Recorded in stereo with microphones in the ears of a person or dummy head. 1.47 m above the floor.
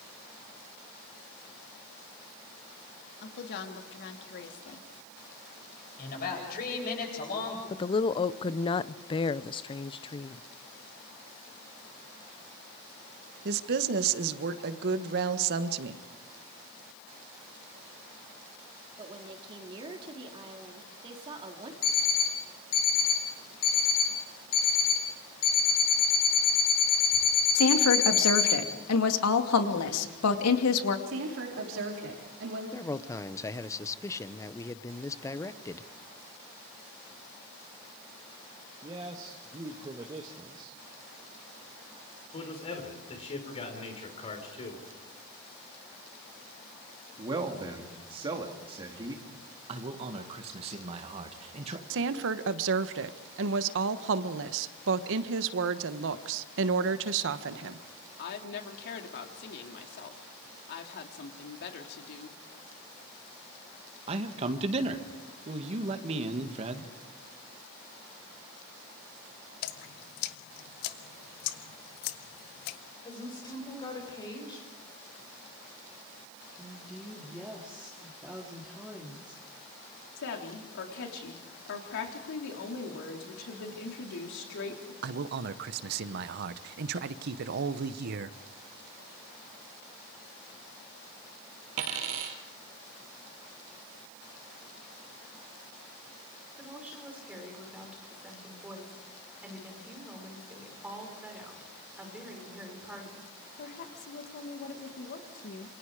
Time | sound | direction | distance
3.2 | a woman speaking | 60° left (ahead or behind) | 2.5 m
6.0 | a man speaking | 50° left (ahead or behind) | 9 m
7.7 | a woman speaking | 25° left (ahead or behind) | 0.7 m
13.4 | a woman speaking | 65° right (ahead or behind) | 1.6 m
19.0 | a woman speaking | 35° right (ahead or behind) | 3 m
21.8 | an alarm clock | 70° left (ahead or behind) | 4.5 m
27.6 | a woman speaking | 85° left | 2.5 m
31.1 | a woman speaking | 80° right | 4 m
32.7 | a man speaking | 15° left (ahead or behind) | 1.1 m
38.8 | a man speaking | 25° right (ahead or behind) | 1.6 m
42.3 | a man speaking | 30° left (ahead or behind) | 4.5 m
47.2 | a man speaking | 25° right (ahead or behind) | 2.5 m
49.7 | a man speaking | 35° right (ahead or behind) | 2.0 m
51.9 | a woman speaking | 80° right | 1.2 m
58.2 | a woman speaking | 55° left (ahead or behind) | 3 m
64.1 | a man speaking | 40° right (ahead or behind) | 2.0 m
69.6 | dripping | 55° left (ahead or behind) | 0.8 m
73.0 | a woman speaking | 20° left (ahead or behind) | 7 m
76.6 | a woman speaking | 5° right (ahead or behind) | 3 m
80.2 | a woman speaking | 65° left (ahead or behind) | 3.5 m
85.0 | a man speaking | 60° right (ahead or behind) | 1.0 m
91.8 | a dropped coin | 45° right (ahead or behind) | 2 m
96.6 | a woman speaking | 10° right (ahead or behind) | 6 m
103.6 | a woman speaking | 50° left (ahead or behind) | 1.9 m